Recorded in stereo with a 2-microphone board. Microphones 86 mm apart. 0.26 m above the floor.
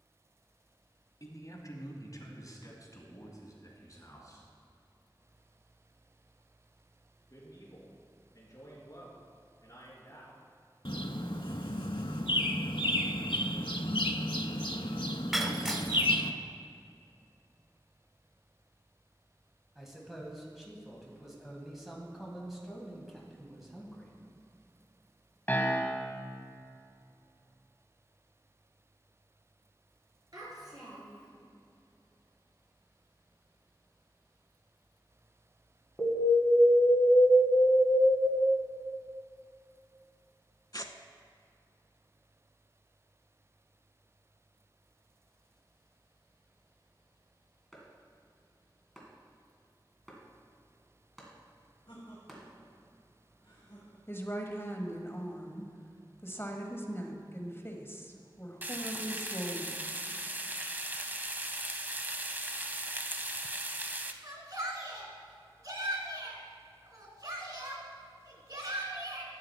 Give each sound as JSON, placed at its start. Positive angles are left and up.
{"t": 1.2, "sound": "a man speaking", "side_deg": 45, "distance_m": 1.4}
{"t": 7.3, "sound": "a man speaking", "side_deg": 40, "distance_m": 3.0}
{"t": 10.8, "sound": "a bird", "side_deg": 80, "distance_m": 0.5}
{"t": 15.3, "sound": "breaking glass", "side_deg": -5, "distance_m": 1.0}
{"t": 19.8, "sound": "a man speaking", "side_deg": -5, "distance_m": 1.9}
{"t": 25.5, "sound": "a piano", "side_deg": 20, "distance_m": 0.9}
{"t": 30.3, "sound": "a child speaking", "side_deg": -45, "distance_m": 3.5}
{"t": 36.0, "sound": "an alarm", "side_deg": 10, "distance_m": 1.9}
{"t": 40.7, "sound": "tearing paper", "side_deg": 45, "distance_m": 0.5}
{"t": 47.7, "sound": "chopping", "side_deg": 0, "distance_m": 2.0}
{"t": 51.9, "sound": "laughter", "side_deg": 55, "distance_m": 3.5}
{"t": 54.1, "sound": "a woman speaking", "side_deg": 30, "distance_m": 1.1}
{"t": 58.6, "sound": "frying", "side_deg": -20, "distance_m": 0.6}
{"t": 64.2, "sound": "a shout", "side_deg": -50, "distance_m": 3.0}